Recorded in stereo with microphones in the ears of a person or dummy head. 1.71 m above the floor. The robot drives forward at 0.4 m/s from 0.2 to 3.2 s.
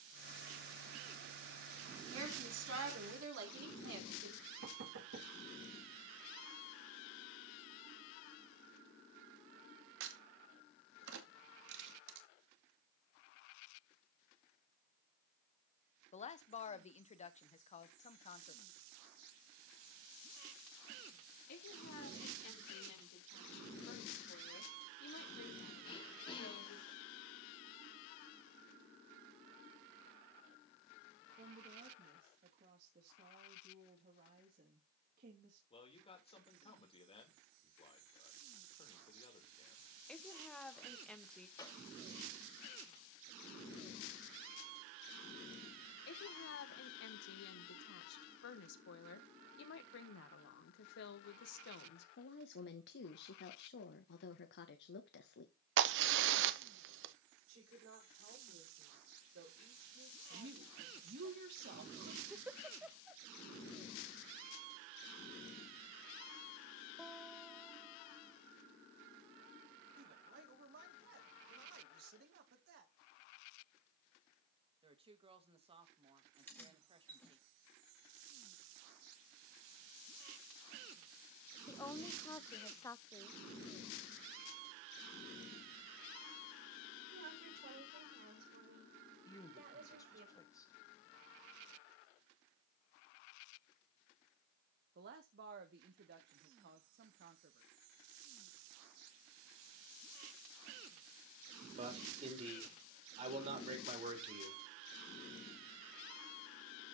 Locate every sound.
2.1 s a woman speaking: 80° right, 5 m; by 4.4 s 75° right (ahead or behind), 5.5 m
4.6 s knocking: 85° right, 3 m
10.0 s a crack: 70° right (ahead or behind), 2 m
16.1 s a woman speaking: 40° left (ahead or behind), 1.2 m
21.5 s a woman speaking: 65° left (ahead or behind), 5 m
25.8 s throat clearing: 25° left (ahead or behind), 1.4 m
31.4 s a woman speaking: 60° right (ahead or behind), 3 m
35.7 s a man speaking: 35° left (ahead or behind), 3 m
40.1 s a woman speaking: 5° left (ahead or behind), 1.2 m
41.6 s a gunshot: 20° left (ahead or behind), 1.7 m
46.1 s a woman speaking: 70° left (ahead or behind), 1.5 m
52.2 s a woman speaking: 60° left (ahead or behind), 1.2 m
55.8 s a crack: 75° right (ahead or behind), 0.9 m
57.5 s a woman speaking: 85° right, 6 m
60.3 s a woman speaking: 70° right (ahead or behind), 4 m
62.3 s a giggle: 5° right (ahead or behind), 0.7 m
67.0 s a guitar: centre (ahead or behind), 0.8 m
70.0 s a man speaking: 60° right (ahead or behind), 2 m
74.8 s a woman speaking: 25° right (ahead or behind), 1.9 m
76.4 s keys jangling: 10° left (ahead or behind), 2.5 m
81.7 s a woman speaking: 20° left (ahead or behind), 0.5 m
87.1 s a woman speaking: 65° right (ahead or behind), 5.5 m
89.3 s a man speaking: 20° left (ahead or behind), 1.9 m
95.0 s a woman speaking: 60° right (ahead or behind), 1.2 m
101.8 s a man speaking: 45° right (ahead or behind), 3 m